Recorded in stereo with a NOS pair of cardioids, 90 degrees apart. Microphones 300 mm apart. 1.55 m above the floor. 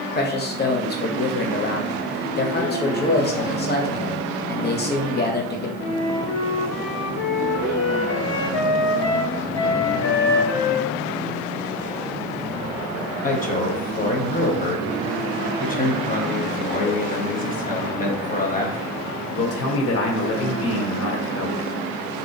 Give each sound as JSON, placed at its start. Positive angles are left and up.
{"t": 0.1, "sound": "a man speaking", "azimuth_deg": 30, "distance_m": 0.9}
{"t": 5.8, "sound": "a flute", "azimuth_deg": 55, "distance_m": 0.9}
{"t": 13.2, "sound": "a man speaking", "azimuth_deg": 25, "distance_m": 0.9}
{"t": 19.3, "sound": "a man speaking", "azimuth_deg": 50, "distance_m": 1.1}